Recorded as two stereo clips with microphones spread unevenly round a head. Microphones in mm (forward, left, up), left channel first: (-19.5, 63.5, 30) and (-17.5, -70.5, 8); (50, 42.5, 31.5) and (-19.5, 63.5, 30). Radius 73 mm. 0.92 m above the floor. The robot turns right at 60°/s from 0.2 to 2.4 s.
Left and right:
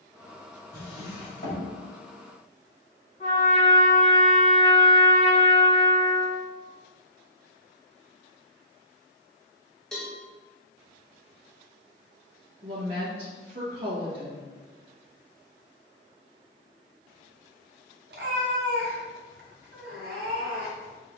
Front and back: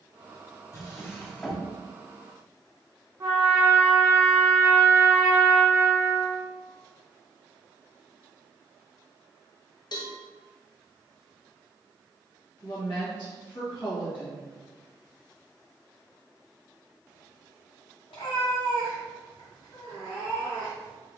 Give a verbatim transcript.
Lament for Culloden.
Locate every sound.
0.7 s a drawer: 15° left, 1.7 m; by 1.7 s 70° left, 1.7 m
3.2 s a trumpet: 110° left, 1.4 m
9.9 s a cowbell: straight ahead, 0.9 m
12.6 s a woman speaking: 70° right, 1.1 m
18.1 s a cat meowing: 70° right, 1.6 m